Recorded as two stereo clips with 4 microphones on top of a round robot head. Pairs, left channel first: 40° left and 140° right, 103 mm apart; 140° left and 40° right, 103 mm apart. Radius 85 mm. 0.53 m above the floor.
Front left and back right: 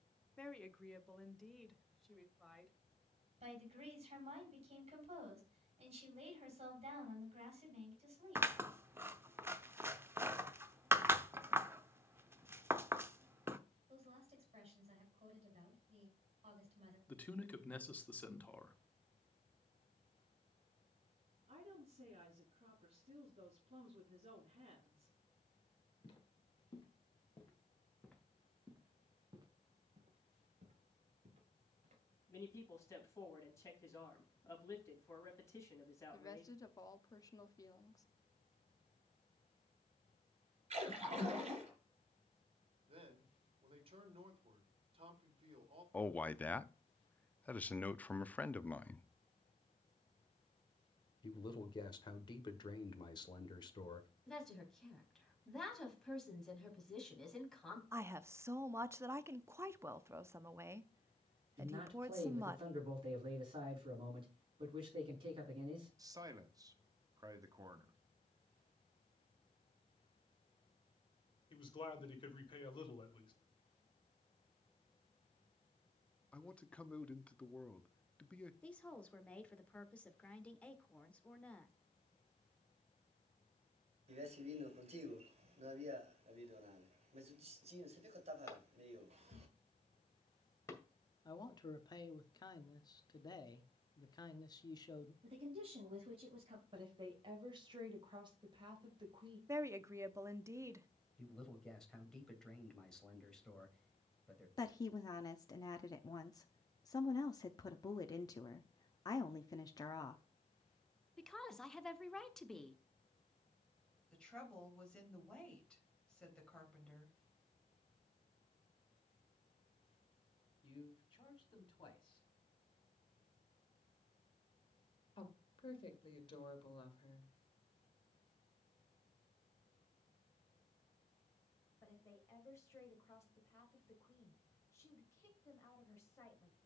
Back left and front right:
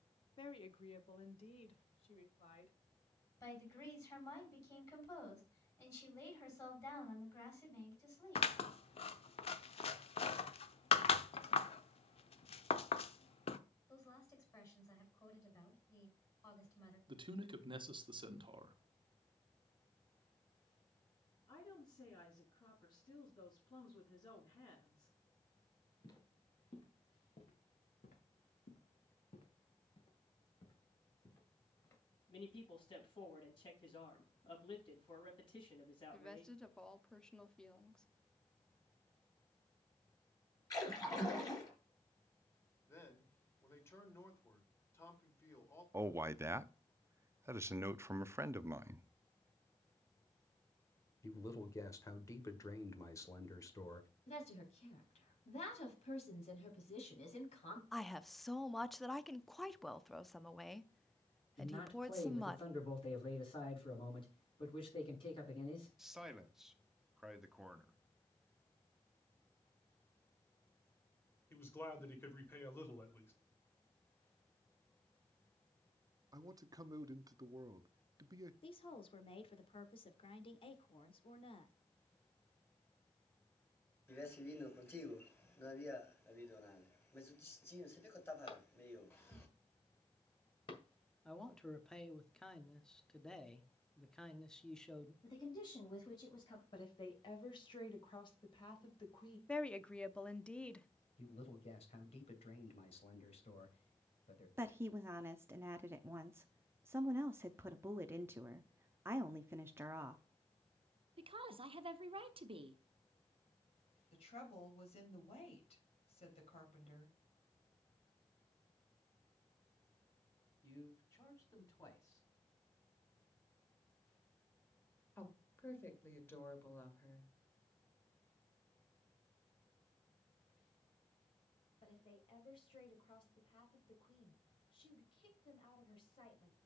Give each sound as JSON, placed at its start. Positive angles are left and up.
{"t": 0.4, "sound": "a woman speaking", "azimuth_deg": 115, "distance_m": 1.1}
{"t": 3.4, "sound": "a woman speaking", "azimuth_deg": -160, "distance_m": 6.0}
{"t": 8.3, "sound": "scissors", "azimuth_deg": 155, "distance_m": 0.8}
{"t": 13.9, "sound": "a woman speaking", "azimuth_deg": -165, "distance_m": 6.0}
{"t": 17.1, "sound": "a man speaking", "azimuth_deg": -30, "distance_m": 1.4}
{"t": 21.5, "sound": "a woman speaking", "azimuth_deg": -170, "distance_m": 5.5}
{"t": 26.0, "sound": "footsteps", "azimuth_deg": 85, "distance_m": 4.0}
{"t": 32.3, "sound": "a man speaking", "azimuth_deg": 100, "distance_m": 4.5}
{"t": 36.1, "sound": "a woman speaking", "azimuth_deg": 60, "distance_m": 1.2}
{"t": 40.7, "sound": "a splash", "azimuth_deg": -165, "distance_m": 4.0}
{"t": 42.9, "sound": "a man speaking", "azimuth_deg": -155, "distance_m": 2.5}
{"t": 45.9, "sound": "a man speaking", "azimuth_deg": -15, "distance_m": 0.7}
{"t": 51.2, "sound": "a man speaking", "azimuth_deg": 80, "distance_m": 1.7}
{"t": 54.3, "sound": "a woman speaking", "azimuth_deg": 125, "distance_m": 4.5}
{"t": 57.9, "sound": "a woman speaking", "azimuth_deg": -135, "distance_m": 0.7}
{"t": 61.6, "sound": "a man speaking", "azimuth_deg": 180, "distance_m": 5.5}
{"t": 66.0, "sound": "a man speaking", "azimuth_deg": -125, "distance_m": 1.5}
{"t": 71.5, "sound": "a man speaking", "azimuth_deg": 75, "distance_m": 2.5}
{"t": 76.3, "sound": "a man speaking", "azimuth_deg": -30, "distance_m": 0.9}
{"t": 78.6, "sound": "a woman speaking", "azimuth_deg": 115, "distance_m": 1.4}
{"t": 84.1, "sound": "a man speaking", "azimuth_deg": -150, "distance_m": 3.0}
{"t": 88.5, "sound": "a clap", "azimuth_deg": 105, "distance_m": 2.0}
{"t": 91.2, "sound": "a man speaking", "azimuth_deg": 60, "distance_m": 1.2}
{"t": 95.2, "sound": "a woman speaking", "azimuth_deg": -175, "distance_m": 4.0}
{"t": 96.7, "sound": "a woman speaking", "azimuth_deg": 180, "distance_m": 3.5}
{"t": 99.5, "sound": "a woman speaking", "azimuth_deg": -150, "distance_m": 0.9}
{"t": 101.2, "sound": "a man speaking", "azimuth_deg": 125, "distance_m": 3.0}
{"t": 104.6, "sound": "a woman speaking", "azimuth_deg": 15, "distance_m": 0.8}
{"t": 111.2, "sound": "a woman speaking", "azimuth_deg": -45, "distance_m": 1.2}
{"t": 114.1, "sound": "a woman speaking", "azimuth_deg": 120, "distance_m": 3.5}
{"t": 120.6, "sound": "a man speaking", "azimuth_deg": 80, "distance_m": 3.5}
{"t": 125.2, "sound": "a woman speaking", "azimuth_deg": 75, "distance_m": 2.0}
{"t": 131.8, "sound": "a woman speaking", "azimuth_deg": 100, "distance_m": 2.5}